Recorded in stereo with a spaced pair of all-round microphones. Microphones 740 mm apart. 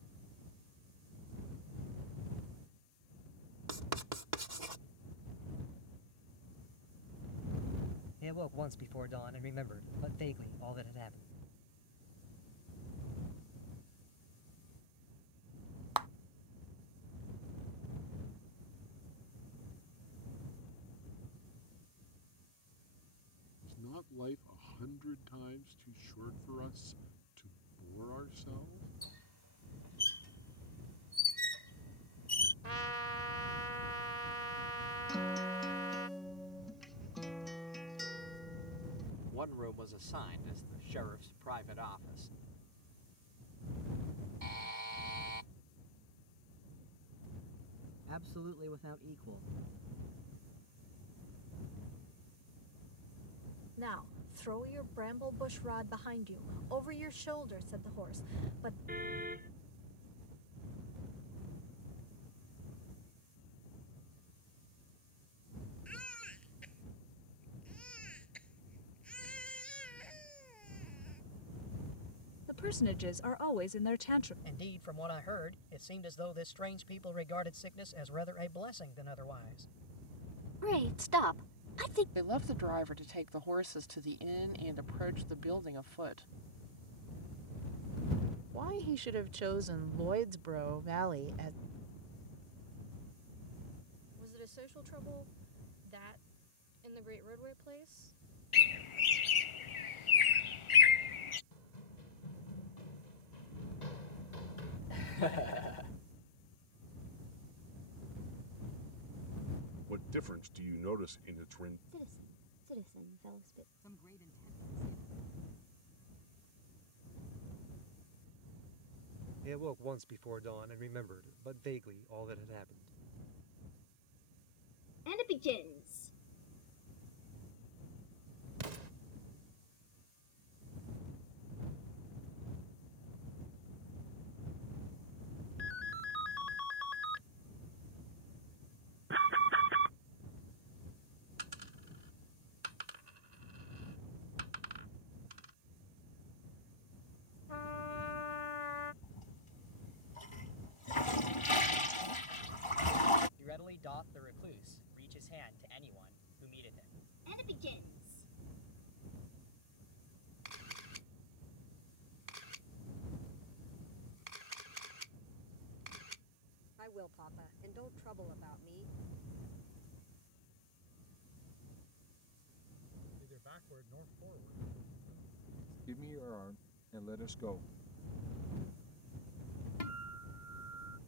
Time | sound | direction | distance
3.7 | writing | 75° right (ahead or behind) | ?
8.2 | a man speaking | 45° left (ahead or behind) | ?
16.0 | a clap | 30° right (ahead or behind) | ?
23.6 | a man speaking | 25° left (ahead or behind) | ?
29.0 | a squeak | 30° left (ahead or behind) | ?
32.6 | a trumpet | 60° right (ahead or behind) | ?
35.1 | a guitar | centre (ahead or behind) | ?
39.3 | a man speaking | 80° right | ?
44.4 | a buzzer | 80° right | ?
48.1 | a man speaking | 20° right (ahead or behind) | ?
53.8 | a woman speaking | 60° right (ahead or behind) | ?
58.9 | a car horn | 10° right (ahead or behind) | ?
65.8 | a baby crying | centre (ahead or behind) | ?
72.5 | a woman speaking | 75° left (ahead or behind) | ?
74.4 | a man speaking | 55° left (ahead or behind) | ?
80.6 | a woman speaking | 70° right (ahead or behind) | ?
82.2 | a woman speaking | 40° right (ahead or behind) | ?
88.5 | a woman speaking | 70° right (ahead or behind) | ?
94.2 | a woman speaking | 60° right (ahead or behind) | ?
98.5 | a bird | 45° left (ahead or behind) | ?
101.5 | running footsteps | 65° left (ahead or behind) | ?
104.9 | laughter | 80° left | ?
109.9 | a man speaking | 65° right (ahead or behind) | ?
111.9 | a woman speaking | 70° right (ahead or behind) | ?
113.8 | a man speaking | 5° left (ahead or behind) | ?
119.4 | a man speaking | 75° right (ahead or behind) | ?
125.1 | a woman speaking | 75° left (ahead or behind) | ?
128.6 | an explosion | 65° right (ahead or behind) | ?
135.6 | a ringtone | 60° left (ahead or behind) | ?
139.1 | an alarm | 20° right (ahead or behind) | ?
141.4 | a dropped coin | 65° right (ahead or behind) | ?
147.5 | a trumpet | 45° left (ahead or behind) | ?
149.0 | a toilet flushing | 40° left (ahead or behind) | ?
153.4 | a man speaking | 45° left (ahead or behind) | ?
157.3 | a woman speaking | 30° right (ahead or behind) | ?
160.4 | a camera shutter | 55° right (ahead or behind) | ?
166.8 | a woman speaking | 75° right (ahead or behind) | ?
173.2 | a man speaking | 15° right (ahead or behind) | ?
175.9 | a man speaking | 5° left (ahead or behind) | ?
179.8 | a guitar | 75° left (ahead or behind) | ?